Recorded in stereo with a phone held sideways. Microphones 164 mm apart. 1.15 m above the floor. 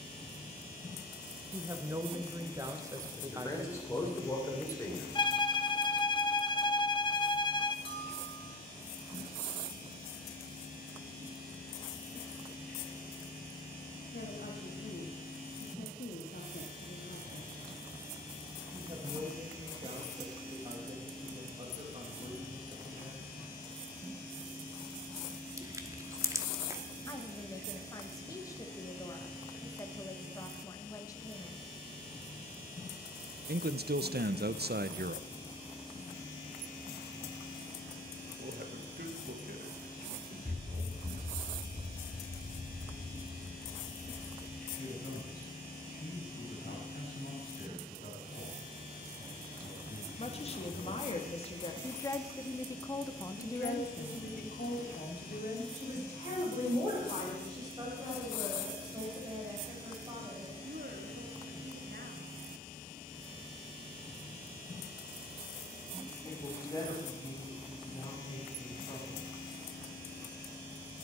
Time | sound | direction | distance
1.5 | a woman speaking | 20° right (ahead or behind) | 1.3 m
3.2 | a man speaking | 20° left (ahead or behind) | 3.5 m
5.2 | a violin | 30° left (ahead or behind) | 0.7 m
7.8 | a bell | 35° left (ahead or behind) | 1.6 m
14.1 | a woman speaking | 75° left (ahead or behind) | 1.7 m
18.7 | a woman speaking | 30° right (ahead or behind) | 1.8 m
25.6 | crushing | 20° right (ahead or behind) | 1.3 m
27.1 | a woman speaking | 20° left (ahead or behind) | 1.5 m
33.5 | a man speaking | 75° right (ahead or behind) | 0.6 m
38.4 | a man speaking | 65° right (ahead or behind) | 2.0 m
40.5 | an explosion | 5° left (ahead or behind) | 1.5 m
44.7 | a man speaking | 75° left (ahead or behind) | 7.5 m
50.2 | a woman speaking | 40° left (ahead or behind) | 1.9 m
51.8 | a woman speaking | 20° left (ahead or behind) | 0.7 m
53.4 | a woman speaking | 85° left | 2.5 m
55.8 | a woman speaking | 50° left (ahead or behind) | 5.5 m
57.5 | a woman speaking | 25° right (ahead or behind) | 6.5 m
60.6 | a woman speaking | 80° right | 2.5 m
66.2 | a woman speaking | 25° left (ahead or behind) | 4.5 m